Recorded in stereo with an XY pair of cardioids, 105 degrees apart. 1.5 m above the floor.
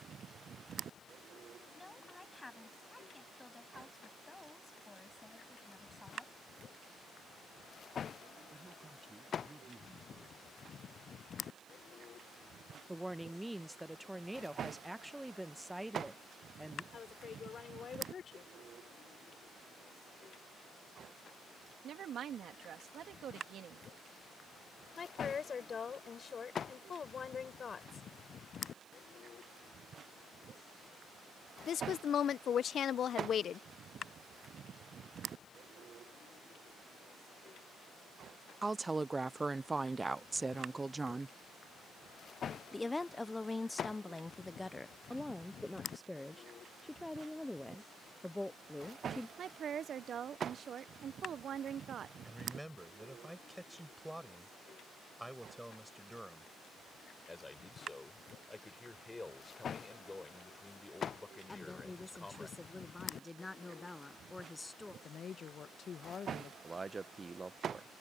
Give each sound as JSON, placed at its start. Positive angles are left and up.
{"t": 1.8, "sound": "a woman speaking", "azimuth_deg": 20}
{"t": 8.5, "sound": "a man speaking", "azimuth_deg": -15}
{"t": 12.9, "sound": "a woman speaking", "azimuth_deg": -5}
{"t": 16.9, "sound": "a woman speaking", "azimuth_deg": 50}
{"t": 21.8, "sound": "a woman speaking", "azimuth_deg": -60}
{"t": 25.0, "sound": "a woman speaking", "azimuth_deg": 40}
{"t": 31.7, "sound": "a woman speaking", "azimuth_deg": 55}
{"t": 38.6, "sound": "a woman speaking", "azimuth_deg": -20}
{"t": 42.7, "sound": "a woman speaking", "azimuth_deg": 15}
{"t": 45.1, "sound": "a woman speaking", "azimuth_deg": 10}
{"t": 49.4, "sound": "a woman speaking", "azimuth_deg": -50}
{"t": 52.2, "sound": "a man speaking", "azimuth_deg": -5}
{"t": 57.3, "sound": "a man speaking", "azimuth_deg": 20}
{"t": 61.5, "sound": "a woman speaking", "azimuth_deg": 15}
{"t": 65.0, "sound": "a woman speaking", "azimuth_deg": 50}
{"t": 66.6, "sound": "a man speaking", "azimuth_deg": -25}